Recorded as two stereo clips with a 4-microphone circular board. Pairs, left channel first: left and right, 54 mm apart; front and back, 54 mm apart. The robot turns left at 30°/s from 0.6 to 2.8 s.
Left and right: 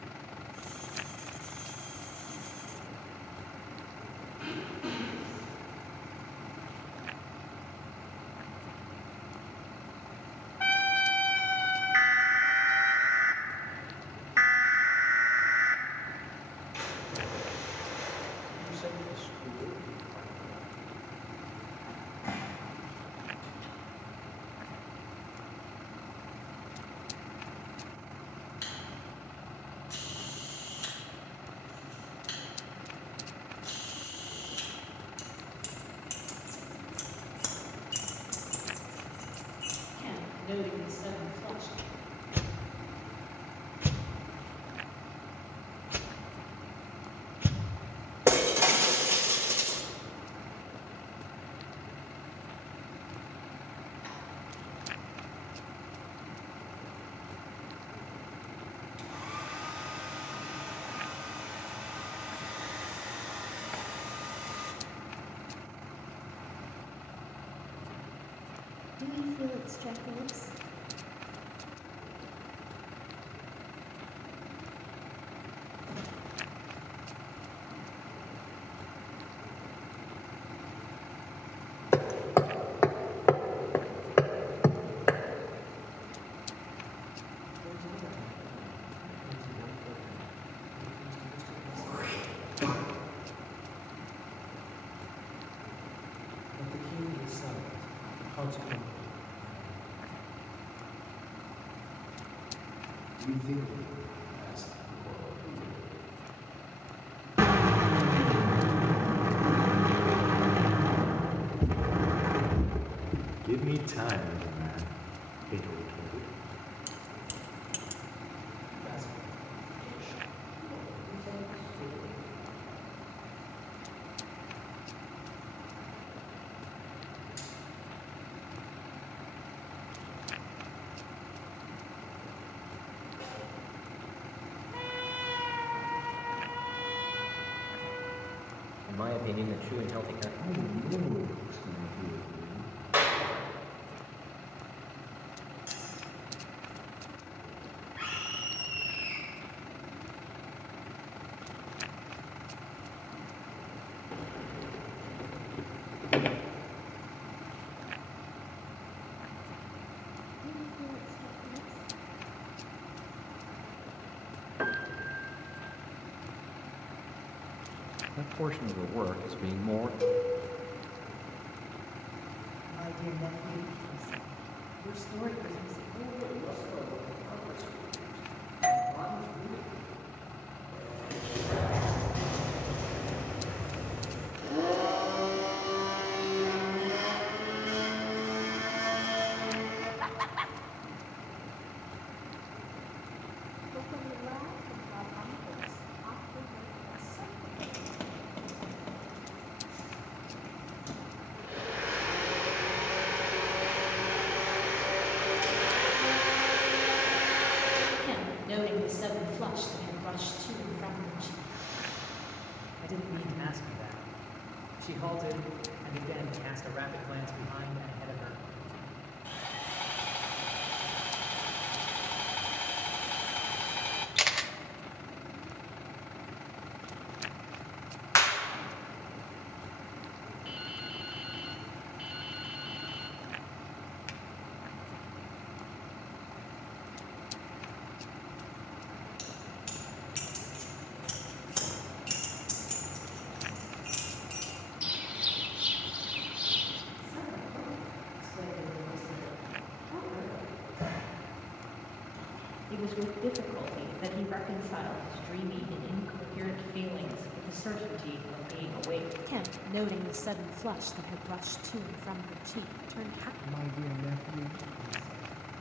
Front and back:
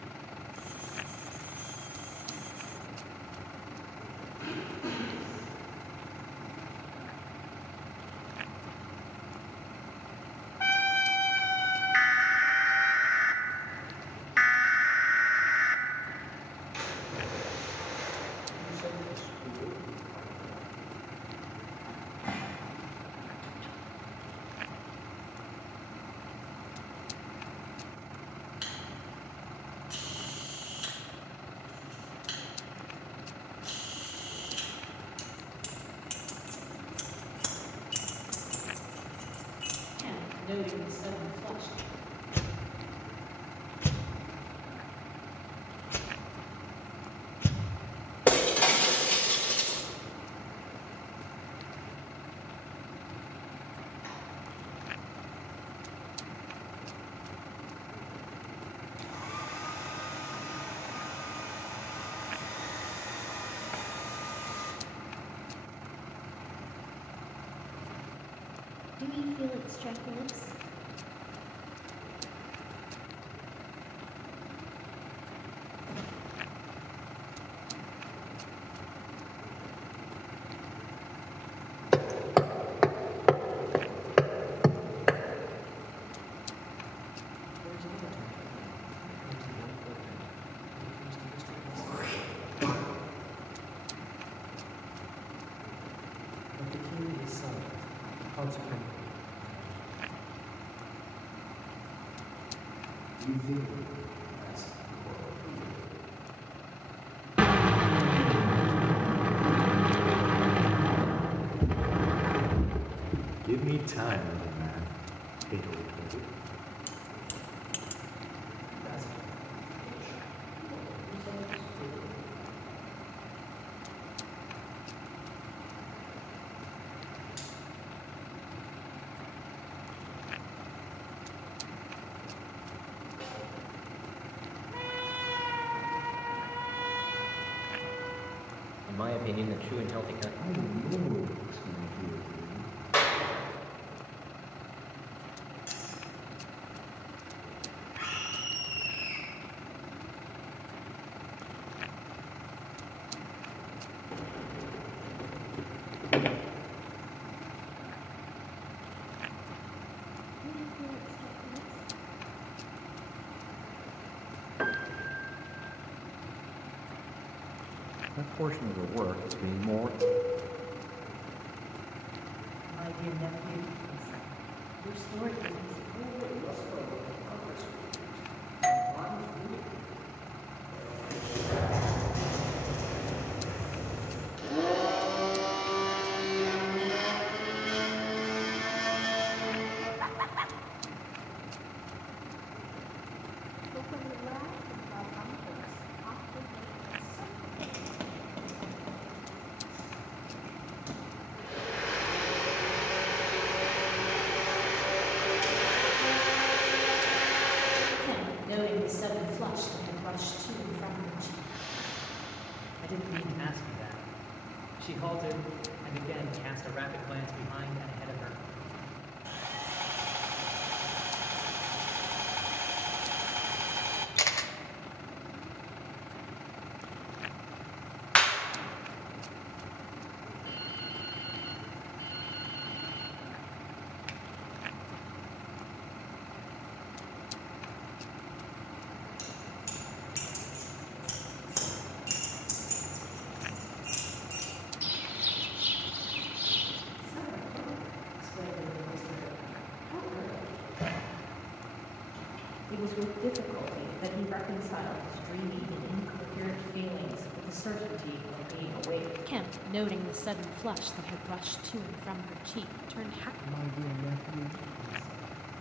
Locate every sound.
4.4 s throat clearing: 20° right, 2 m
10.6 s a trumpet: 40° left, 0.9 m
11.9 s an alarm: 95° right, 1.1 m
16.7 s a splash: 80° left, 5 m
18.5 s a man speaking: straight ahead, 1.8 m
21.9 s a cupboard door: 60° left, 1.6 m
28.6 s a camera shutter: 100° left, 5.5 m
35.2 s keys jangling: 75° left, 1.8 m
40.0 s a woman speaking: 120° left, 3.5 m
41.8 s a whoosh: 40° right, 0.7 m
48.3 s breaking glass: 55° right, 1.0 m
54.0 s tapping: 40° left, 3.5 m
59.0 s a hair dryer: 20° right, 2 m
63.7 s a drawer: 30° left, 1.6 m
69.0 s a woman speaking: 60° right, 1.4 m
75.8 s a whoosh: 50° right, 1.5 m
81.9 s hammering: 80° left, 0.6 m
87.6 s a man speaking: 75° right, 1.9 m
91.7 s throat clearing: 40° right, 3 m
96.6 s a woman speaking: 145° left, 2 m
103.2 s a man speaking: 15° left, 3.5 m
107.4 s a drill: 115° right, 1.0 m
113.4 s a man speaking: 135° right, 0.9 m
116.9 s keys jangling: 45° right, 0.5 m
118.6 s a man speaking: 5° right, 4 m
121.0 s a man speaking: 60° right, 2.5 m
127.4 s a dropped coin: 100° left, 3.5 m
133.2 s a snare drum: 65° left, 2.5 m
134.7 s a trumpet: 140° right, 1.1 m
138.9 s a man speaking: 125° right, 1.1 m
140.4 s a man speaking: 50° right, 1.4 m
142.9 s a clap: 40° right, 4 m
145.7 s cutlery clinking: 45° right, 2.5 m
148.0 s a scream: 25° left, 4.5 m
154.1 s a sliding door: 40° left, 0.6 m
160.4 s a woman speaking: 60° left, 0.7 m
164.6 s a piano: 125° right, 0.6 m
168.2 s a man speaking: 160° right, 0.7 m
170.0 s a cowbell: 160° left, 1.9 m
172.7 s a man speaking: 115° left, 2.5 m
175.9 s a man speaking: 85° left, 2.5 m
178.6 s a doorbell: 95° right, 0.7 m
180.7 s an explosion: 35° left, 3.5 m
184.4 s a blender: 75° right, 3.5 m
190.0 s laughter: 155° right, 0.6 m
193.7 s a woman speaking: 60° right, 1.9 m
197.4 s writing: 130° left, 1.4 m
201.4 s a blender: 40° right, 4 m
208.0 s a woman speaking: 25° left, 3.5 m
211.4 s breathing: 70° right, 2 m
212.8 s a man speaking: 60° right, 1.5 m
219.2 s sawing: 140° left, 0.8 m
224.2 s a camera shutter: 5° right, 0.6 m
228.2 s a clap: 70° left, 1.1 m
230.4 s dripping: 15° right, 0.9 m
234.1 s a finger snap: 120° left, 0.6 m
239.2 s keys jangling: 15° left, 3 m
244.8 s a bird: 145° right, 1.1 m
246.9 s a woman speaking: 40° right, 4 m
250.3 s a cupboard door: 70° right, 4 m
252.7 s a woman speaking: 25° left, 2 m
259.2 s a woman speaking: 115° right, 0.7 m
263.4 s a man speaking: 10° left, 0.8 m